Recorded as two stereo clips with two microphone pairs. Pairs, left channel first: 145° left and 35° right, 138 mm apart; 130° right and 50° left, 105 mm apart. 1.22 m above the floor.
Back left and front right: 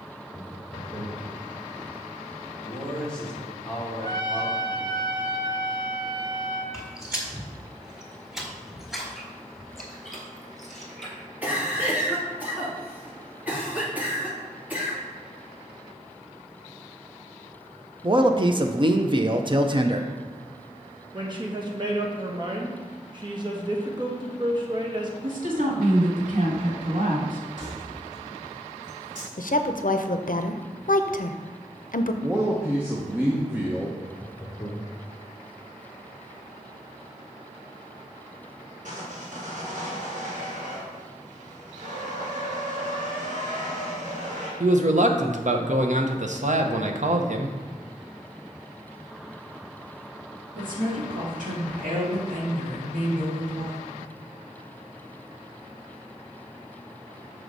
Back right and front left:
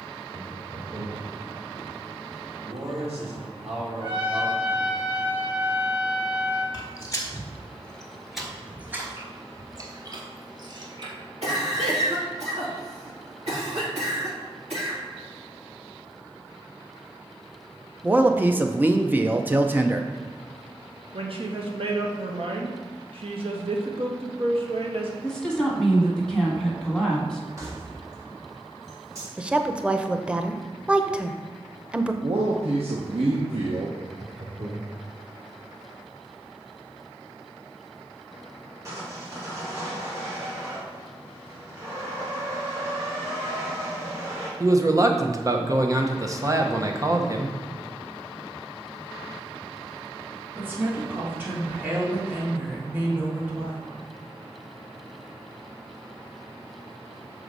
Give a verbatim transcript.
Yours is the power of love. Boil a piece of lean veal till tender. When she has made up her mind, she is as difficult to persuade as... This does not mean that the camp had collapsed. The shepherd's wife looked at her, liked her, and... Boil a piece of lean veal. He was reluctant about going onto the slab when I called him. But Smerdyakov turned pale with anger and leaned over the wall.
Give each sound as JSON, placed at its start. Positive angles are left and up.
{"t": 0.3, "sound": "laughter", "azimuth_deg": 15, "distance_m": 2.5}
{"t": 2.6, "sound": "a man speaking", "azimuth_deg": 65, "distance_m": 2.0}
{"t": 4.0, "sound": "a trumpet", "azimuth_deg": 90, "distance_m": 1.4}
{"t": 6.7, "sound": "footsteps", "azimuth_deg": -115, "distance_m": 1.4}
{"t": 11.4, "sound": "a cough", "azimuth_deg": 45, "distance_m": 2.5}
{"t": 18.0, "sound": "a man speaking", "azimuth_deg": -10, "distance_m": 0.5}
{"t": 21.1, "sound": "a woman speaking", "azimuth_deg": 25, "distance_m": 1.3}
{"t": 25.2, "sound": "a woman speaking", "azimuth_deg": -45, "distance_m": 1.7}
{"t": 27.6, "sound": "keys jangling", "azimuth_deg": -5, "distance_m": 2.5}
{"t": 29.4, "sound": "a woman speaking", "azimuth_deg": 135, "distance_m": 0.6}
{"t": 32.2, "sound": "a man speaking", "azimuth_deg": 45, "distance_m": 0.8}
{"t": 34.0, "sound": "laughter", "azimuth_deg": 75, "distance_m": 1.1}
{"t": 38.9, "sound": "sawing", "azimuth_deg": -10, "distance_m": 2.0}
{"t": 44.6, "sound": "a man speaking", "azimuth_deg": -5, "distance_m": 0.7}
{"t": 50.5, "sound": "a woman speaking", "azimuth_deg": -20, "distance_m": 1.9}